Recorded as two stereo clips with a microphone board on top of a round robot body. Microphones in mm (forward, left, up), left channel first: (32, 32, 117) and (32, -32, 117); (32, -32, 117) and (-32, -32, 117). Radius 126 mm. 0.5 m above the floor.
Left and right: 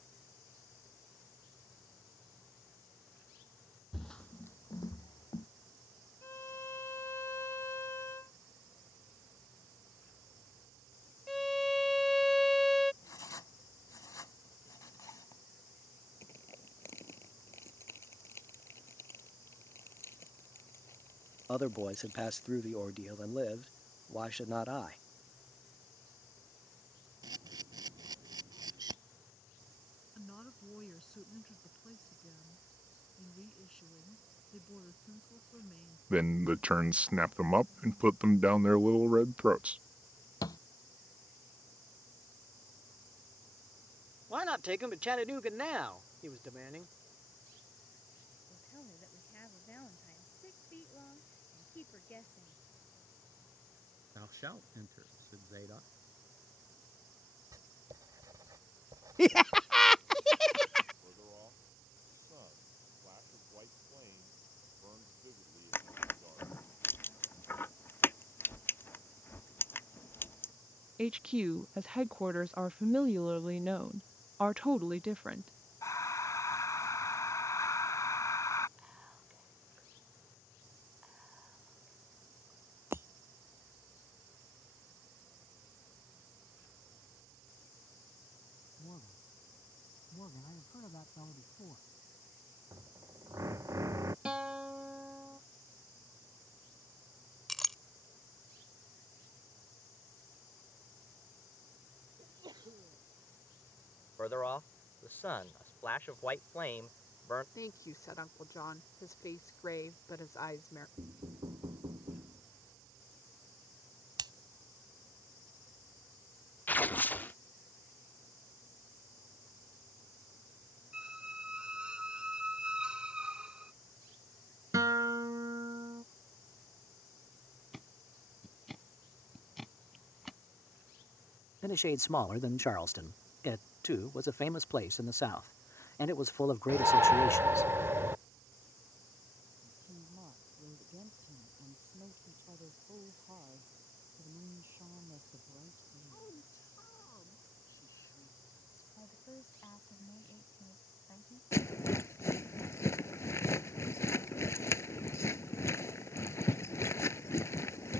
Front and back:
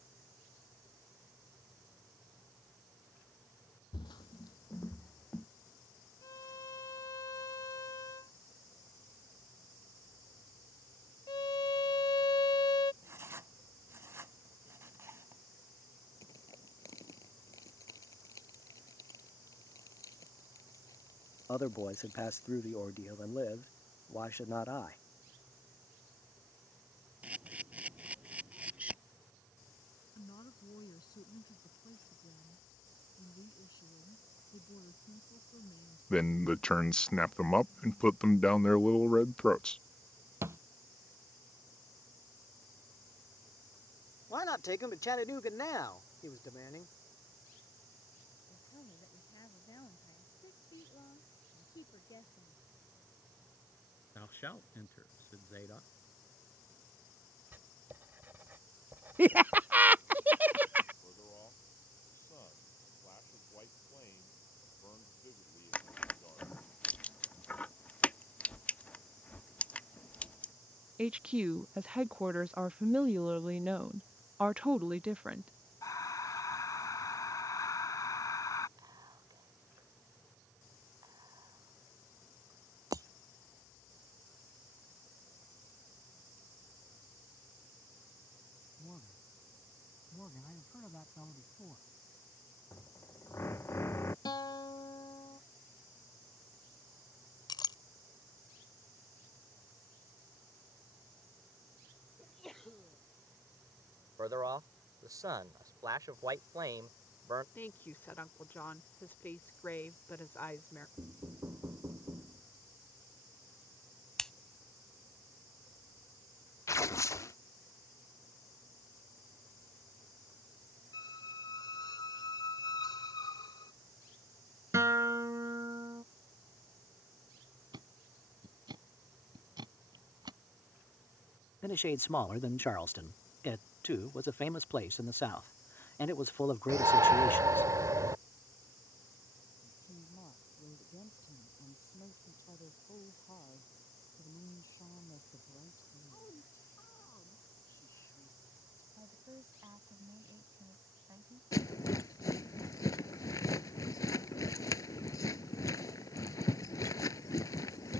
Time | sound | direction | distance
3.9 | footsteps | straight ahead | ?
6.2 | a violin | 40° left | ?
11.3 | a violin | straight ahead | ?
13.0 | writing | 125° left | ?
16.2 | crushing | 40° left | ?
21.5 | a man speaking | 5° left | ?
27.2 | a camera shutter | 110° right | ?
30.1 | a woman speaking | 10° left | ?
36.1 | a man speaking | 55° right | ?
40.4 | a thud | 125° left | ?
44.3 | a man speaking | 20° right | ?
48.5 | a woman speaking | 30° left | ?
54.1 | a man speaking | 55° right | ?
57.5 | writing | 120° right | ?
59.2 | laughter | 170° left | ?
61.0 | a man speaking | 50° right | ?
65.7 | crushing | 60° left | ?
71.0 | a woman speaking | 140° right | ?
75.8 | breathing | 50° left | ?
78.8 | whispering | 170° right | ?
82.9 | breaking glass | 150° right | ?
88.8 | a man speaking | 80° left | ?
92.7 | a drill | 50° right | ?
94.2 | a guitar | 15° right | ?
97.5 | a clink | 5° left | ?
102.2 | a sneeze | 85° right | ?
104.2 | a man speaking | 150° left | ?
107.5 | a woman speaking | 60° left | ?
111.0 | knocking | 125° right | ?
114.2 | scissors | 80° right | ?
116.7 | tearing paper | 30° left | ?
120.9 | a squeak | 15° right | ?
124.7 | a guitar | 130° right | ?
127.7 | ticking | straight behind | ?
131.6 | a man speaking | 55° left | ?
136.7 | a shout | 145° right | ?
139.6 | a woman speaking | 40° right | ?
146.1 | a woman speaking | 50° left | ?
148.9 | a woman speaking | 140° left | ?
151.5 | a rattle | 45° left | ?